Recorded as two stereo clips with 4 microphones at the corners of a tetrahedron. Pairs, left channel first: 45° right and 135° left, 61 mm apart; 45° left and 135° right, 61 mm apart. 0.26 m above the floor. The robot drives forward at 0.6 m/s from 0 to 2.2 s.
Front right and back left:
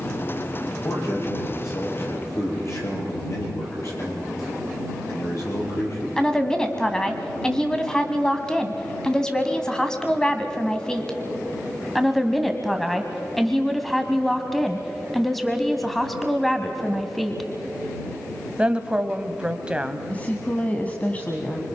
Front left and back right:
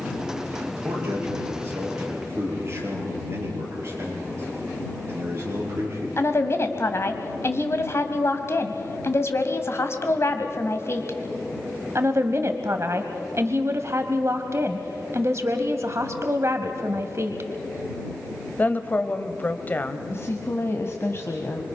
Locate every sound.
0.8 s a man speaking: 80° right, 6 m; by 6.1 s 85° right, 6 m
6.2 s a woman speaking: 30° left, 1.6 m
11.9 s a woman speaking: 130° right, 1.3 m
18.6 s a woman speaking: 75° left, 1.1 m
20.1 s a woman speaking: 15° left, 1.5 m